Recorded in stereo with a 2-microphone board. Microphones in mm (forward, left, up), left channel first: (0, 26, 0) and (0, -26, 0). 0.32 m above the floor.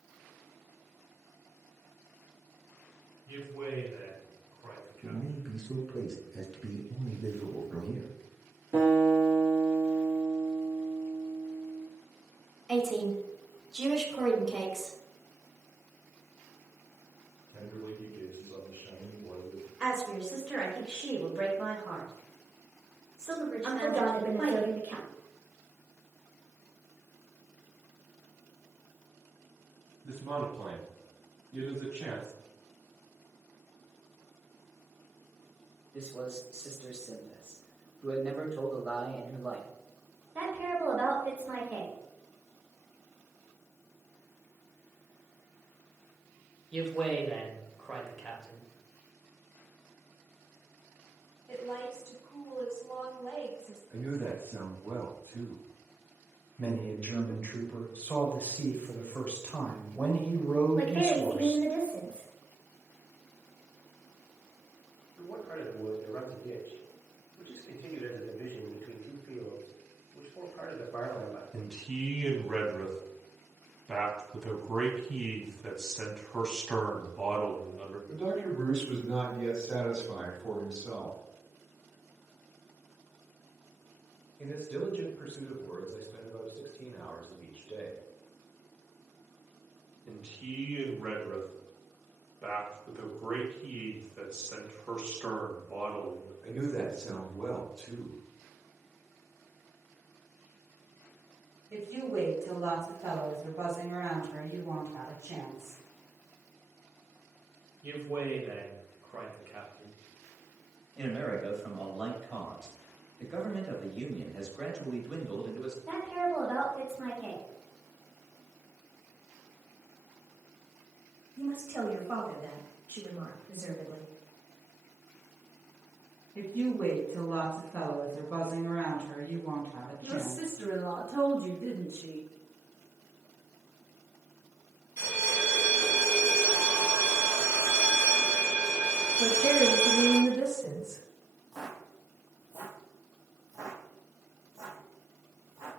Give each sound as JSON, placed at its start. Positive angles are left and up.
{"t": 3.3, "sound": "a man speaking", "side_deg": -55, "distance_m": 1.9}
{"t": 5.0, "sound": "a man speaking", "side_deg": 5, "distance_m": 1.4}
{"t": 8.7, "sound": "a guitar", "side_deg": -55, "distance_m": 1.6}
{"t": 12.7, "sound": "a woman speaking", "side_deg": 0, "distance_m": 1.0}
{"t": 17.5, "sound": "a man speaking", "side_deg": -55, "distance_m": 1.9}
{"t": 19.8, "sound": "a woman speaking", "side_deg": -15, "distance_m": 0.9}
{"t": 23.6, "sound": "a woman speaking", "side_deg": -30, "distance_m": 1.0}
{"t": 30.0, "sound": "a man speaking", "side_deg": -40, "distance_m": 2.0}
{"t": 35.9, "sound": "a man speaking", "side_deg": -15, "distance_m": 1.4}
{"t": 40.4, "sound": "a woman speaking", "side_deg": -30, "distance_m": 1.0}
{"t": 46.7, "sound": "a man speaking", "side_deg": 10, "distance_m": 0.9}
{"t": 51.5, "sound": "a woman speaking", "side_deg": 15, "distance_m": 1.5}
{"t": 53.9, "sound": "a man speaking", "side_deg": -40, "distance_m": 1.9}
{"t": 56.6, "sound": "a man speaking", "side_deg": 25, "distance_m": 0.9}
{"t": 60.8, "sound": "a woman speaking", "side_deg": 20, "distance_m": 0.8}
{"t": 65.2, "sound": "a man speaking", "side_deg": 30, "distance_m": 1.2}
{"t": 71.5, "sound": "a man speaking", "side_deg": -10, "distance_m": 1.7}
{"t": 78.1, "sound": "a man speaking", "side_deg": -20, "distance_m": 1.8}
{"t": 84.4, "sound": "a man speaking", "side_deg": 25, "distance_m": 0.9}
{"t": 90.1, "sound": "a man speaking", "side_deg": -15, "distance_m": 1.2}
{"t": 96.4, "sound": "a man speaking", "side_deg": 10, "distance_m": 0.9}
{"t": 101.7, "sound": "a woman speaking", "side_deg": -50, "distance_m": 2.0}
{"t": 107.8, "sound": "a man speaking", "side_deg": -35, "distance_m": 1.0}
{"t": 111.0, "sound": "a man speaking", "side_deg": 10, "distance_m": 1.2}
{"t": 115.9, "sound": "a woman speaking", "side_deg": -10, "distance_m": 1.8}
{"t": 121.4, "sound": "a woman speaking", "side_deg": -40, "distance_m": 1.4}
{"t": 126.3, "sound": "a woman speaking", "side_deg": 30, "distance_m": 1.4}
{"t": 130.0, "sound": "a woman speaking", "side_deg": -45, "distance_m": 1.7}
{"t": 135.0, "sound": "a bell", "side_deg": -45, "distance_m": 1.8}
{"t": 139.2, "sound": "a woman speaking", "side_deg": -5, "distance_m": 1.9}
{"t": 141.5, "sound": "footsteps", "side_deg": 5, "distance_m": 0.8}